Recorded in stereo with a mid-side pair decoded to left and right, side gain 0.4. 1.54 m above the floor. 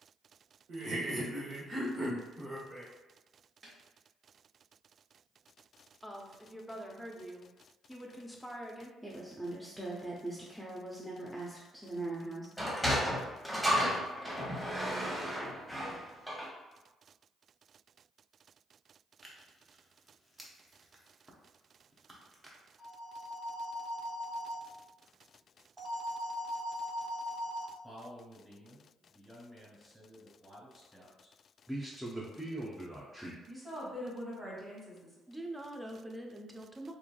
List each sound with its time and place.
0.7 s laughter: 70° right, 1.1 m; by 2.9 s straight ahead, 1.1 m
3.6 s a snare drum: 45° right, 1.0 m
6.0 s a woman speaking: 5° left, 0.6 m
9.0 s a woman speaking: straight ahead, 0.6 m
12.6 s a sliding door: 5° right, 1.3 m
19.2 s tearing paper: 15° right, 0.8 m
22.8 s a phone ringing: 30° right, 1.4 m
27.8 s a man speaking: 10° right, 1.7 m
31.7 s a man speaking: straight ahead, 0.6 m
33.5 s a woman speaking: 35° right, 1.6 m
35.3 s a woman speaking: 15° right, 0.5 m